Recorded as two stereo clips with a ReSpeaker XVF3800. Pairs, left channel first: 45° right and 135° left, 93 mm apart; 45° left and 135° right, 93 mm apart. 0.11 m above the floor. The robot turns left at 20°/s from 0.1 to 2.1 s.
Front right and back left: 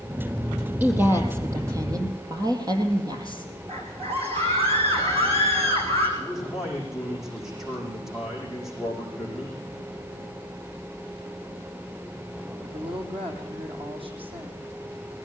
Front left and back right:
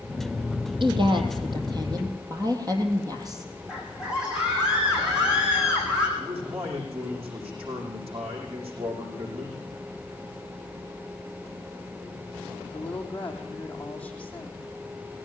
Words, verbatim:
Egal, sagt D'Artagnan. By heaven, yes. It is my influence which turned the tide against Robert Bidley. The little Greth heard all she said.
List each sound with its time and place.
0.8 s a woman speaking: 155° right, 3 m; by 3.5 s straight behind, 3 m
3.7 s a scream: 145° left, 6 m
6.2 s a man speaking: 140° right, 6.5 m
12.6 s a woman speaking: 120° left, 3.5 m